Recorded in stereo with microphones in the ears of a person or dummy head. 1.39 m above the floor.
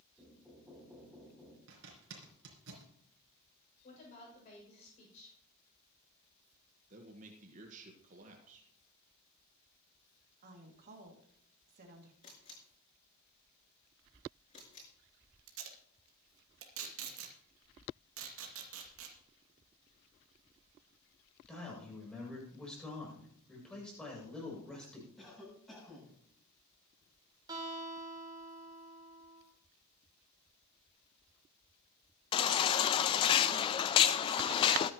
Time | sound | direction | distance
0.2 | knocking | 5° right (ahead or behind) | 8 m
1.7 | a zipper | 75° right (ahead or behind) | 4 m
3.8 | a woman speaking | 40° left (ahead or behind) | 7 m
6.9 | a man speaking | 40° right (ahead or behind) | 1.5 m
10.4 | a woman speaking | 50° right (ahead or behind) | 2.5 m
12.2 | a camera shutter | 35° left (ahead or behind) | 6 m
15.5 | tape being pulled | 70° right (ahead or behind) | 2.5 m
21.5 | a man speaking | 5° left (ahead or behind) | 7 m
25.2 | a cough | 5° left (ahead or behind) | 9 m
27.5 | a guitar | 20° right (ahead or behind) | 5 m
32.3 | a baby crying | 25° left (ahead or behind) | 0.7 m